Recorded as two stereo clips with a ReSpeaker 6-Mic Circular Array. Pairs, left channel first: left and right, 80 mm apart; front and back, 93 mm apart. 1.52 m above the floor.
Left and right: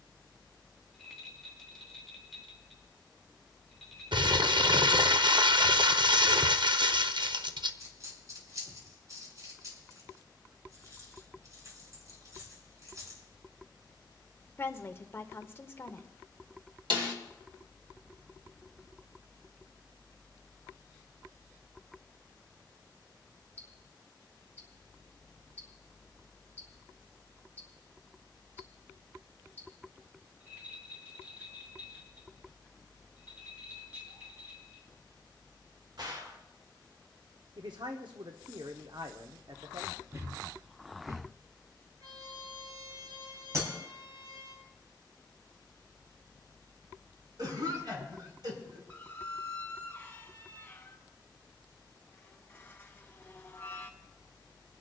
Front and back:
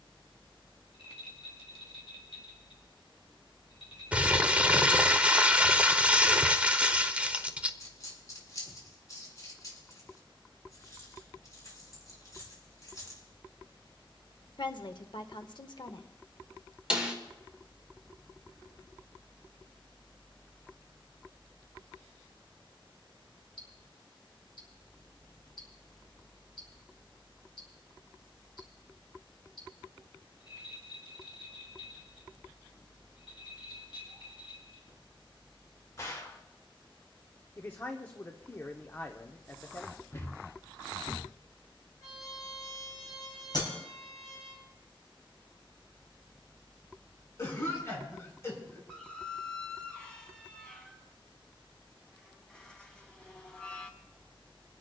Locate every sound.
0.9 s a rattle: 5° left, 1.9 m
4.1 s crumpling: 105° right, 0.6 m
7.8 s a dropped coin: 50° right, 3 m
14.6 s a woman speaking: 30° left, 0.8 m
16.9 s a snare drum: 100° right, 1.8 m
23.6 s ticking: 30° left, 1.9 m
30.4 s a rattle: 25° right, 8 m
36.0 s a gunshot: 55° right, 1.3 m
37.6 s a man speaking: 70° right, 0.7 m
40.1 s a thud: 50° right, 1.5 m
42.0 s a trumpet: 50° right, 8.5 m
43.5 s breaking glass: 40° right, 5 m
47.4 s a cough: 60° right, 5 m
48.9 s a squeak: 65° left, 1.5 m